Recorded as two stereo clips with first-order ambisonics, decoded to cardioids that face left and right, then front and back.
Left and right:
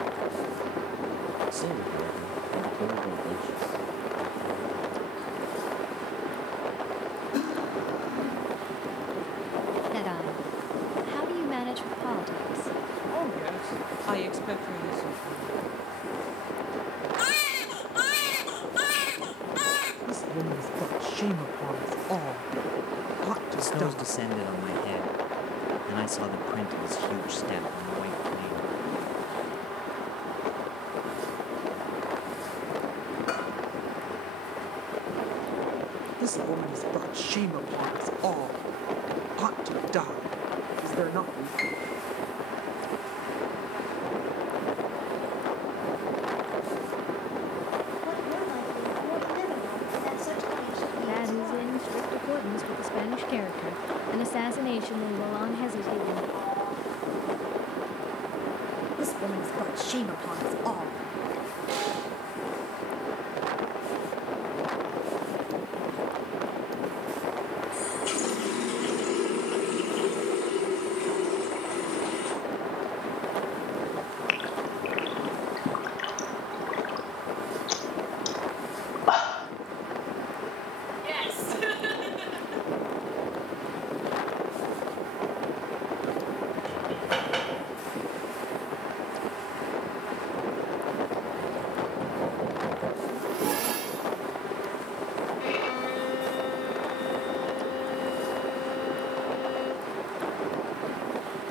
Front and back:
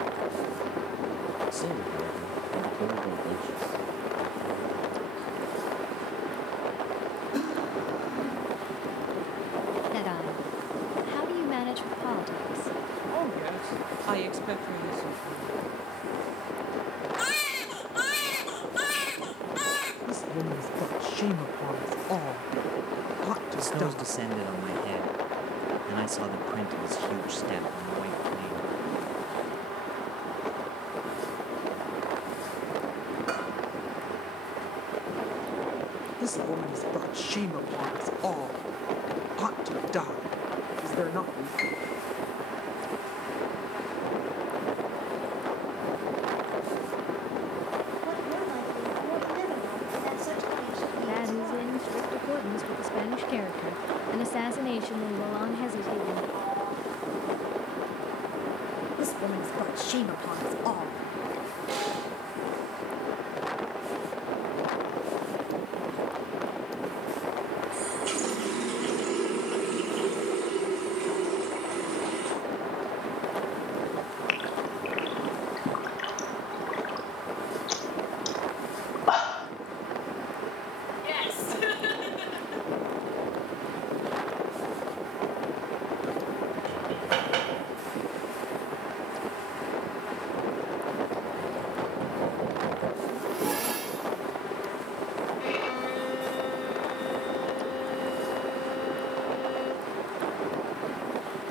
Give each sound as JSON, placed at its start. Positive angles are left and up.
{"t": 1.5, "sound": "a man speaking", "azimuth_deg": -60, "distance_m": 1.7}
{"t": 7.3, "sound": "cutlery clinking", "azimuth_deg": 75, "distance_m": 7.5}
{"t": 9.9, "sound": "a woman speaking", "azimuth_deg": 0, "distance_m": 0.8}
{"t": 13.1, "sound": "a woman speaking", "azimuth_deg": -175, "distance_m": 1.1}
{"t": 17.2, "sound": "a baby crying", "azimuth_deg": 75, "distance_m": 1.6}
{"t": 20.1, "sound": "a woman speaking", "azimuth_deg": -5, "distance_m": 0.8}
{"t": 23.6, "sound": "a man speaking", "azimuth_deg": 125, "distance_m": 0.8}
{"t": 33.3, "sound": "a bell", "azimuth_deg": 125, "distance_m": 6.5}
{"t": 36.2, "sound": "a woman speaking", "azimuth_deg": -75, "distance_m": 1.1}
{"t": 41.6, "sound": "a piano", "azimuth_deg": 15, "distance_m": 0.5}
{"t": 48.0, "sound": "a woman speaking", "azimuth_deg": 135, "distance_m": 6.0}
{"t": 51.1, "sound": "a woman speaking", "azimuth_deg": 60, "distance_m": 0.5}
{"t": 56.3, "sound": "a sliding door", "azimuth_deg": 175, "distance_m": 3.5}
{"t": 59.0, "sound": "a woman speaking", "azimuth_deg": 0, "distance_m": 1.9}
{"t": 61.7, "sound": "a snare drum", "azimuth_deg": -115, "distance_m": 4.0}
{"t": 67.7, "sound": "a running tap", "azimuth_deg": 120, "distance_m": 7.5}
{"t": 74.3, "sound": "a gasp", "azimuth_deg": 50, "distance_m": 2.0}
{"t": 81.0, "sound": "laughter", "azimuth_deg": -15, "distance_m": 4.5}
{"t": 86.7, "sound": "hammering", "azimuth_deg": -170, "distance_m": 1.5}
{"t": 93.0, "sound": "a zipper", "azimuth_deg": -115, "distance_m": 0.8}
{"t": 95.4, "sound": "a violin", "azimuth_deg": 55, "distance_m": 2.0}